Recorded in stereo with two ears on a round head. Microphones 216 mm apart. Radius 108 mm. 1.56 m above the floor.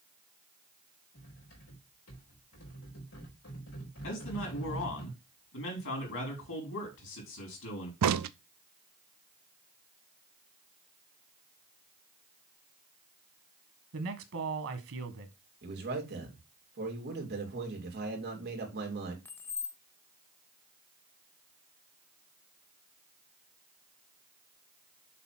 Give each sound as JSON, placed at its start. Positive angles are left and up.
{"t": 1.1, "sound": "cutlery clinking", "side_deg": 60, "distance_m": 4.0}
{"t": 4.0, "sound": "a man speaking", "side_deg": 55, "distance_m": 4.5}
{"t": 8.0, "sound": "a crack", "side_deg": -75, "distance_m": 0.6}
{"t": 13.9, "sound": "a man speaking", "side_deg": -60, "distance_m": 1.4}
{"t": 15.6, "sound": "a man speaking", "side_deg": -45, "distance_m": 3.0}
{"t": 19.2, "sound": "keys jangling", "side_deg": 10, "distance_m": 0.6}